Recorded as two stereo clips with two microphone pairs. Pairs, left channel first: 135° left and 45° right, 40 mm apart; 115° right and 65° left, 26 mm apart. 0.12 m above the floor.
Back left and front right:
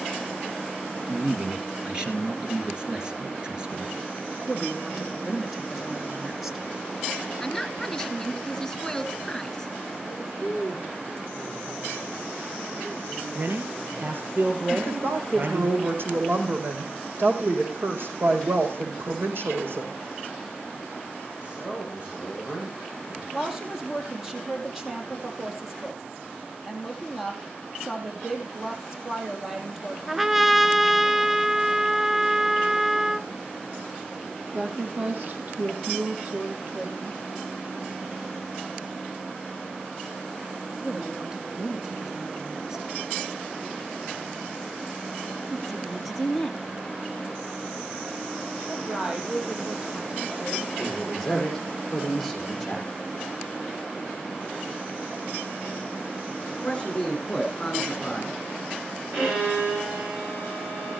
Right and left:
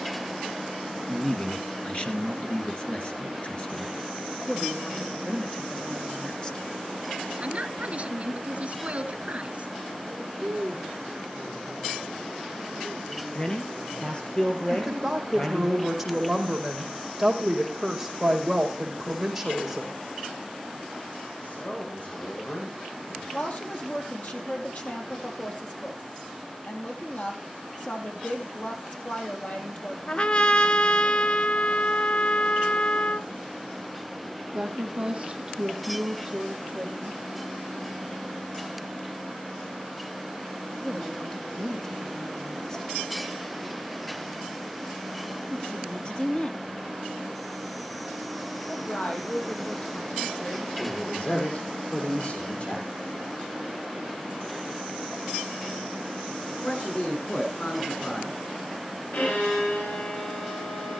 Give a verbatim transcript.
Leaving it, I shall not leave its lesson, trust me. You're being like a lunatic when I'm around next. I'm not punishing him because he spoiled your pies. Jenny, Castile bread? You could not give her over to a lumberman, doubly accursed by wealth and provincialism. So, Silver. While she was working, she heard the tramp of a horse's hoofs, and looking up, saw the big, bluff squire riding toward her. Sacrificed to a cruel sword trade. What are you going to do next? What's she going to do next? The bride will be more time. She will reserve it for the ensuing chapter. Question being put on the reply.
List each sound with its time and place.
1.1 s a man speaking: 105° right, 2.0 m
4.5 s a woman speaking: 125° right, 1.8 m
7.4 s a woman speaking: 55° left, 2 m
10.0 s a man speaking: 40° right, 8 m
13.3 s a man speaking: 70° right, 2.5 m
14.7 s a woman speaking: 25° right, 5.5 m
21.4 s a man speaking: 105° right, 7 m
23.3 s a woman speaking: 125° right, 4 m
30.1 s a trumpet: 130° right, 0.6 m
34.5 s a woman speaking: straight ahead, 4 m
40.8 s a woman speaking: 90° right, 1.5 m
45.5 s a woman speaking: 135° right, 2 m
48.7 s a woman speaking: 115° right, 5 m
50.8 s a man speaking: 140° right, 7.5 m
56.5 s a man speaking: 160° right, 5.5 m
59.1 s a violin: 125° right, 7 m